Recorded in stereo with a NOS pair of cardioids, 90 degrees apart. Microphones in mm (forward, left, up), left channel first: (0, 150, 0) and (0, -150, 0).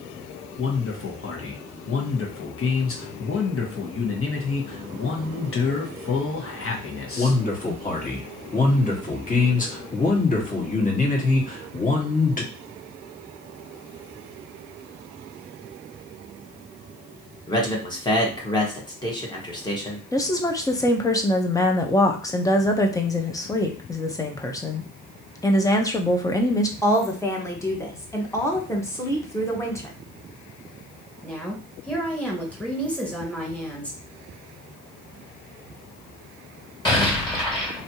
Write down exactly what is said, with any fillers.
Wonderful party, wonderful games, wonderful unanimity, wonderful happiness. Wonderful party, wonderful games, wonderful unanimity, wond... The regiment was fed and caressed at station after station. Just as much the same person as a man that walks and does other things in his sleep is the same person, and is answerable for any mission. All the family do this, and all of them sleep through the winter. Now, here I am with three nieces on my hands.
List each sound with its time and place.
0.6 s a man speaking: 45° left, 1.4 m
7.2 s a man speaking: 25° left, 1.5 m
17.5 s a man speaking: 15° left, 1.3 m
20.1 s a woman speaking: 10° left, 0.8 m
26.8 s a woman speaking: 10° left, 1.2 m
31.2 s a woman speaking: 5° left, 1.9 m
36.9 s an explosion: 15° left, 1.8 m